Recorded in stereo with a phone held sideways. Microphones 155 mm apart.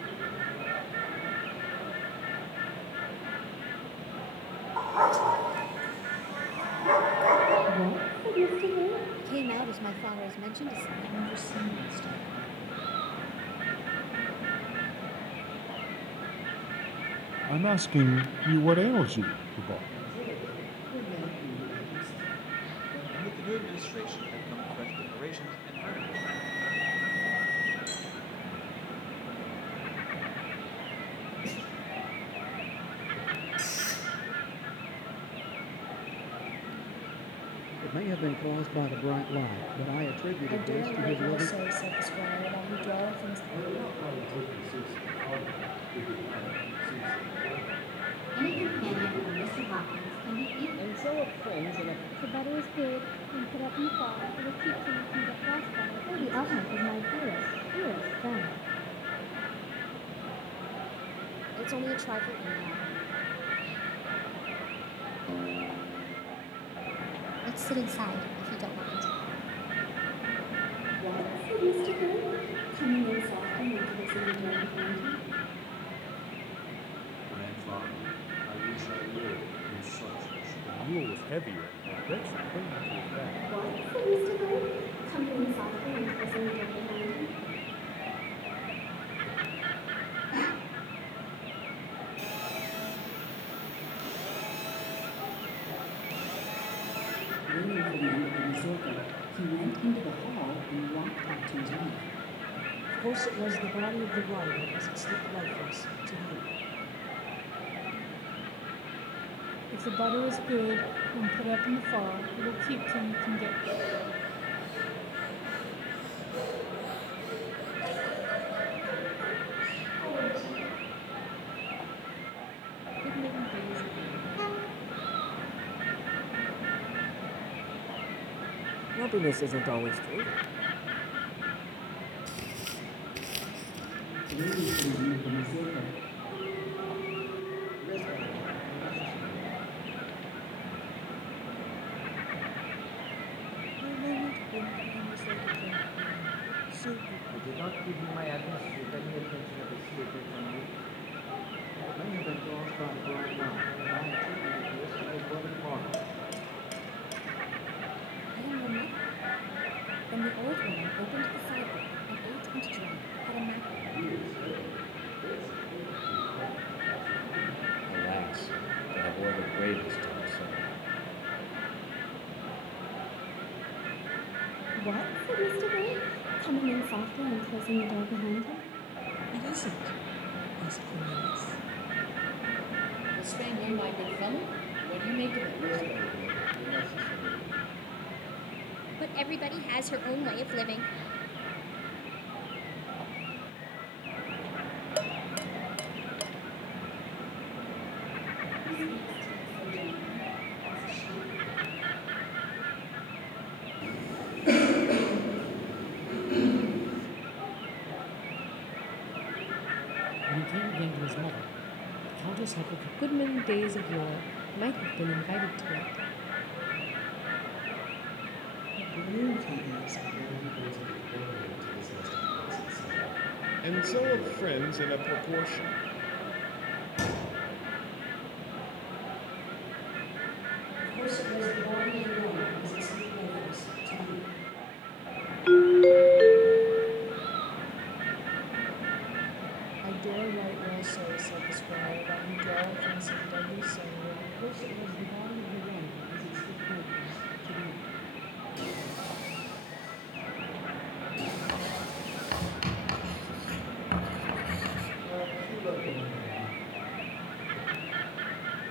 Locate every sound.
4.8 s a dog barking: 20° right (ahead or behind), 3.5 m; by 7.6 s 55° right (ahead or behind), 5 m
7.7 s a woman speaking: 50° right (ahead or behind), 1.9 m
9.2 s a woman speaking: 60° right (ahead or behind), 0.9 m
11.0 s a woman speaking: 35° right (ahead or behind), 3 m
17.5 s a man speaking: 45° right (ahead or behind), 0.6 m
19.9 s a man speaking: 50° left (ahead or behind), 3 m
23.1 s a man speaking: 10° right (ahead or behind), 2 m
26.1 s a flute: centre (ahead or behind), 2.5 m
27.9 s a clink: 65° left (ahead or behind), 4 m
31.4 s a snare drum: 50° right (ahead or behind), 9 m
33.6 s a squeak: 55° left (ahead or behind), 6 m
37.8 s a man speaking: 70° left (ahead or behind), 0.6 m
40.5 s a woman speaking: 75° left (ahead or behind), 1.9 m
43.5 s a man speaking: 35° right (ahead or behind), 4 m
48.4 s a woman speaking: 5° left (ahead or behind), 3.5 m
50.8 s a man speaking: 40° left (ahead or behind), 0.8 m
52.1 s a woman speaking: 40° left (ahead or behind), 0.6 m
56.1 s a woman speaking: 10° right (ahead or behind), 1.4 m
61.6 s a woman speaking: 25° right (ahead or behind), 1.0 m
65.3 s a guitar: 30° right (ahead or behind), 1.9 m
67.5 s a woman speaking: 20° right (ahead or behind), 2 m
70.9 s a woman speaking: 65° right (ahead or behind), 5 m
77.3 s a man speaking: 20° right (ahead or behind), 3.5 m
80.7 s a man speaking: 10° left (ahead or behind), 0.6 m
83.4 s a woman speaking: 15° right (ahead or behind), 6.5 m
90.3 s a whoosh: 65° left (ahead or behind), 1.4 m
92.2 s a phone buzzing: 45° right (ahead or behind), 4.5 m
97.5 s a woman speaking: 55° left (ahead or behind), 2.5 m
102.9 s a woman speaking: 25° right (ahead or behind), 2.5 m
109.7 s a woman speaking: 45° right (ahead or behind), 1.0 m
113.6 s breathing: 55° right (ahead or behind), 9 m
117.8 s a giggle: 20° left (ahead or behind), 7.5 m
123.0 s a woman speaking: 75° right (ahead or behind), 2.5 m
124.4 s a violin: 20° left (ahead or behind), 1.6 m
128.9 s a man speaking: 15° right (ahead or behind), 0.7 m
132.3 s tearing paper: 55° right (ahead or behind), 2 m
134.3 s a woman speaking: 70° left (ahead or behind), 2.5 m
136.3 s a ringtone: 15° right (ahead or behind), 7.5 m
137.8 s a man speaking: 85° left, 4 m
143.8 s a woman speaking: 90° right, 0.7 m
147.3 s a man speaking: 10° left (ahead or behind), 2 m
151.9 s a man speaking: centre (ahead or behind), 2.5 m
155.9 s dishes clattering: 50° left (ahead or behind), 2 m
158.3 s a woman speaking: 75° right (ahead or behind), 1.4 m
163.7 s a man speaking: 90° right, 3.5 m
167.9 s a man speaking: 65° left (ahead or behind), 2 m
174.8 s a woman speaking: 40° left (ahead or behind), 1.9 m
179.3 s a woman speaking: 35° right (ahead or behind), 1.8 m
183.2 s a woman speaking: 55° right (ahead or behind), 3.5 m
185.5 s a man speaking: 70° right (ahead or behind), 3 m
189.0 s a woman speaking: 65° left (ahead or behind), 0.9 m
195.0 s dishes clattering: 10° right (ahead or behind), 0.6 m
198.6 s a woman speaking: 50° right (ahead or behind), 8.5 m
203.8 s a cough: 70° left (ahead or behind), 4 m
210.3 s a man speaking: 50° right (ahead or behind), 1.0 m
213.0 s a woman speaking: 55° left (ahead or behind), 1.0 m
218.8 s a woman speaking: 85° left, 2.5 m
220.1 s a man speaking: 70° right (ahead or behind), 5 m
223.6 s a man speaking: 65° left (ahead or behind), 0.8 m
227.0 s a thud: 50° left (ahead or behind), 8 m
230.8 s a woman speaking: 75° left (ahead or behind), 8.5 m
235.5 s a doorbell: 5° left (ahead or behind), 0.7 m
239.8 s a woman speaking: 60° right (ahead or behind), 1.9 m
244.2 s a woman speaking: 80° right, 1.5 m
248.6 s sawing: 75° left (ahead or behind), 10 m
251.5 s writing: 70° right (ahead or behind), 3.5 m
255.0 s a man speaking: 30° right (ahead or behind), 5.5 m